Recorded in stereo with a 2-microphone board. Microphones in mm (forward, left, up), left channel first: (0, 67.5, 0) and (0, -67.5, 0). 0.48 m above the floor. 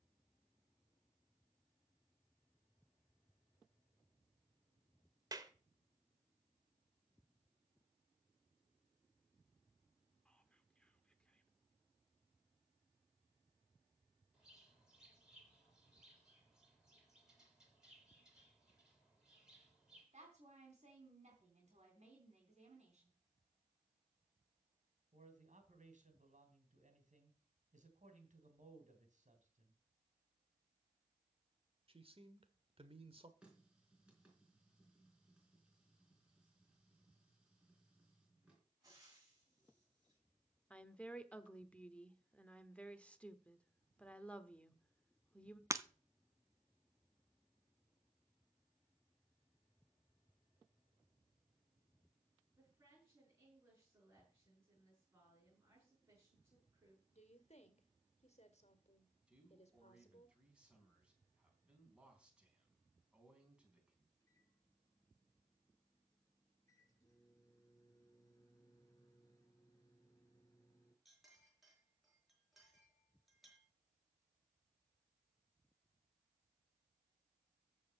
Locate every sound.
5.3 s a clap: 30° right (ahead or behind), 1.2 m
10.2 s whispering: 5° left (ahead or behind), 1.5 m
14.3 s a bird: 5° right (ahead or behind), 7.5 m
20.1 s a woman speaking: 50° right (ahead or behind), 3.5 m
25.1 s a man speaking: 65° right (ahead or behind), 3.5 m
31.9 s a man speaking: 45° right (ahead or behind), 1.5 m
33.4 s a running tap: 5° right (ahead or behind), 4.5 m
38.8 s frying: 25° right (ahead or behind), 5 m
40.7 s a woman speaking: 10° left (ahead or behind), 1.1 m
45.7 s breaking glass: 20° right (ahead or behind), 0.6 m
52.6 s a woman speaking: 25° right (ahead or behind), 7 m
57.1 s a woman speaking: 55° left (ahead or behind), 1.9 m
59.3 s a man speaking: 5° right (ahead or behind), 4 m
64.2 s a microwave: 20° left (ahead or behind), 5 m
71.0 s a clink: centre (ahead or behind), 5.5 m